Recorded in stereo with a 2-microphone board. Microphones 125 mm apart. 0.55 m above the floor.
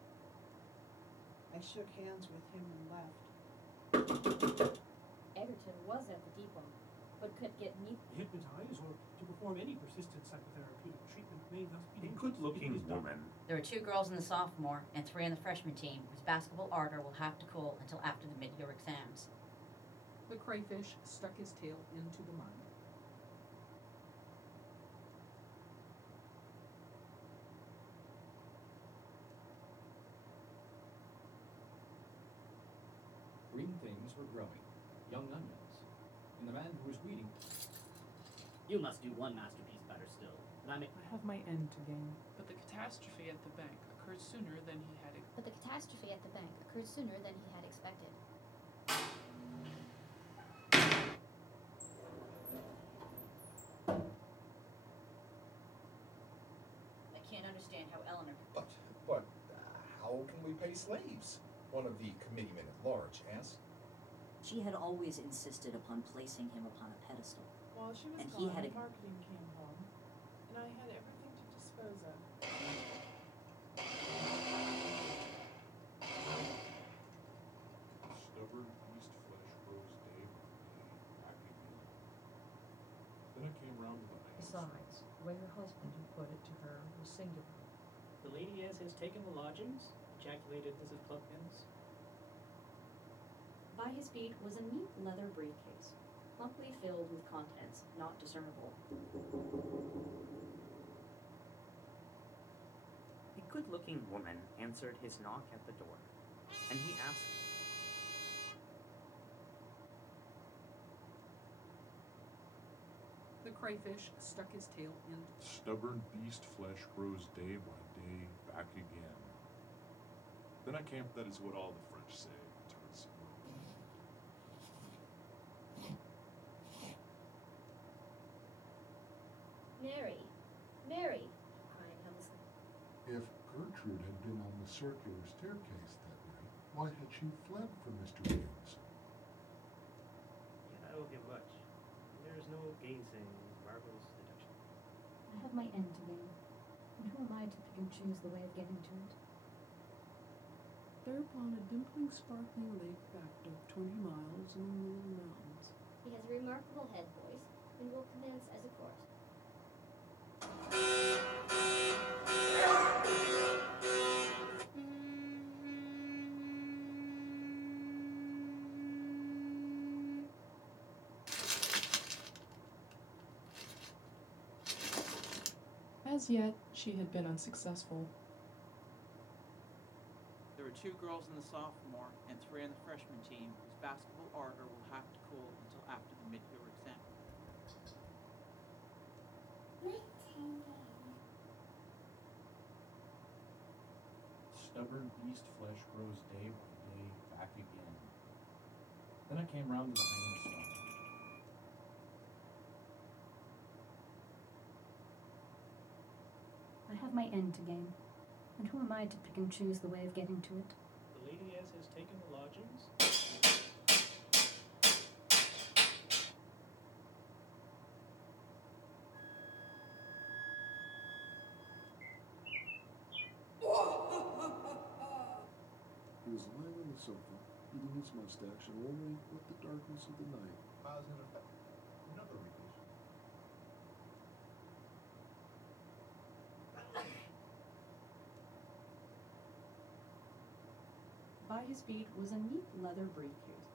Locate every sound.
1.5 s a woman speaking: 60° right (ahead or behind), 2 m
3.9 s knocking: 50° right (ahead or behind), 1.5 m
5.3 s a woman speaking: 50° right (ahead or behind), 1.7 m
8.1 s a man speaking: 20° right (ahead or behind), 1.5 m
12.0 s a man speaking: 20° right (ahead or behind), 1.0 m
13.5 s a woman speaking: 5° left (ahead or behind), 1.2 m
20.3 s a woman speaking: 25° right (ahead or behind), 0.7 m
33.5 s a man speaking: 60° right (ahead or behind), 1.3 m
37.4 s keys jangling: 45° right (ahead or behind), 1.4 m
38.7 s a man speaking: 15° right (ahead or behind), 0.8 m
41.0 s a woman speaking: 15° left (ahead or behind), 0.6 m
42.4 s a woman speaking: 5° left (ahead or behind), 1.1 m
45.4 s a woman speaking: 35° left (ahead or behind), 0.7 m
48.9 s a door slam: centre (ahead or behind), 0.6 m
51.8 s a sliding door: 30° right (ahead or behind), 1.5 m
57.1 s a woman speaking: 60° right (ahead or behind), 1.9 m
58.5 s a man speaking: 60° right (ahead or behind), 2.0 m
64.4 s a man speaking: 25° right (ahead or behind), 0.9 m
67.7 s a woman speaking: 50° right (ahead or behind), 1.5 m
72.4 s a blender: 40° right (ahead or behind), 1.4 m
78.1 s a man speaking: 65° right (ahead or behind), 1.6 m
84.4 s a woman speaking: 10° left (ahead or behind), 0.8 m
88.2 s a man speaking: 15° right (ahead or behind), 1.3 m
93.7 s a woman speaking: 45° right (ahead or behind), 1.9 m
98.9 s knocking: 30° right (ahead or behind), 1.5 m
103.4 s a man speaking: 15° left (ahead or behind), 0.6 m
106.5 s a trumpet: 50° right (ahead or behind), 1.4 m
113.4 s a woman speaking: 15° right (ahead or behind), 0.7 m
115.4 s a man speaking: centre (ahead or behind), 0.6 m
121.2 s a man speaking: centre (ahead or behind), 0.7 m
123.4 s a zipper: 60° right (ahead or behind), 1.9 m
129.8 s a woman speaking: 60° right (ahead or behind), 2 m
133.1 s a man speaking: centre (ahead or behind), 1.5 m
138.2 s a thud: 55° right (ahead or behind), 1.2 m
140.7 s a man speaking: 10° right (ahead or behind), 0.9 m
145.3 s a woman speaking: 50° right (ahead or behind), 1.3 m
151.1 s a woman speaking: 15° right (ahead or behind), 0.7 m
156.0 s a woman speaking: 50° right (ahead or behind), 1.2 m
160.4 s an alarm: 25° right (ahead or behind), 2.0 m
164.7 s a trumpet: 35° right (ahead or behind), 0.9 m
171.3 s crumpling: 5° right (ahead or behind), 0.9 m
176.1 s a woman speaking: 30° left (ahead or behind), 0.8 m
180.6 s a woman speaking: centre (ahead or behind), 0.7 m
187.1 s tapping: 35° right (ahead or behind), 0.5 m
189.8 s a child speaking: 45° right (ahead or behind), 1.4 m
194.5 s a man speaking: 70° right (ahead or behind), 1.6 m
199.9 s a bell: 75° right (ahead or behind), 1.7 m
206.9 s a woman speaking: 20° right (ahead or behind), 0.7 m
211.1 s a man speaking: centre (ahead or behind), 1.1 m
213.0 s hammering: 55° right (ahead or behind), 1.7 m
219.1 s a flute: 50° right (ahead or behind), 1.7 m
222.0 s a bird: 15° right (ahead or behind), 0.6 m
223.6 s laughter: 55° right (ahead or behind), 1.8 m
226.2 s a man speaking: 15° right (ahead or behind), 0.6 m
230.8 s a man speaking: 50° right (ahead or behind), 2 m
236.7 s a sneeze: 25° left (ahead or behind), 1.2 m
241.4 s a woman speaking: 35° right (ahead or behind), 1.5 m